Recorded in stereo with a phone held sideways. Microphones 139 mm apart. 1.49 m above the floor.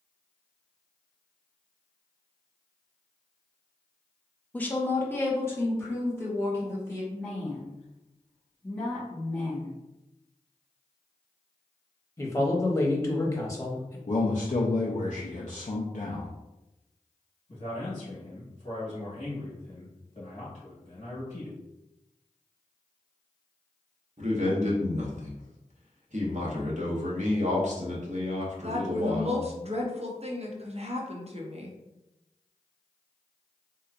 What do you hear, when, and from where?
4.5 s a woman speaking: 10° left (ahead or behind), 0.5 m; by 7.0 s 20° left (ahead or behind), 1.8 m
7.1 s a woman speaking: 5° left (ahead or behind), 1.1 m
12.2 s a man speaking: 20° left (ahead or behind), 0.7 m
14.1 s a man speaking: 60° left (ahead or behind), 0.6 m
17.5 s a man speaking: 40° left (ahead or behind), 1.9 m
24.2 s a man speaking: 60° right (ahead or behind), 0.9 m
28.6 s a woman speaking: 50° right (ahead or behind), 0.6 m